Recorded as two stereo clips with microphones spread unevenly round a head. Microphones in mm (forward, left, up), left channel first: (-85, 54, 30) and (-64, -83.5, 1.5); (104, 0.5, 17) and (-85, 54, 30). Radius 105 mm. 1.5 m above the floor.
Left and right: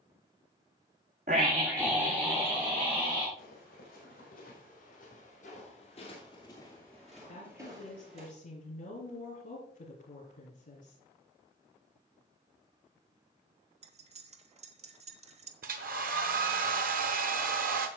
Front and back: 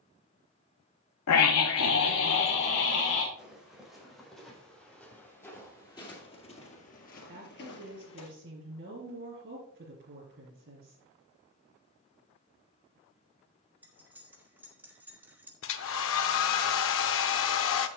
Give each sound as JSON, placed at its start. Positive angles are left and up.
{"t": 1.3, "sound": "a scream", "azimuth_deg": -25, "distance_m": 0.6}
{"t": 3.4, "sound": "footsteps", "azimuth_deg": 80, "distance_m": 5.0}
{"t": 7.3, "sound": "a woman speaking", "azimuth_deg": 120, "distance_m": 3.5}
{"t": 13.8, "sound": "cutlery clinking", "azimuth_deg": -120, "distance_m": 1.0}
{"t": 15.6, "sound": "a hair dryer", "azimuth_deg": -45, "distance_m": 0.7}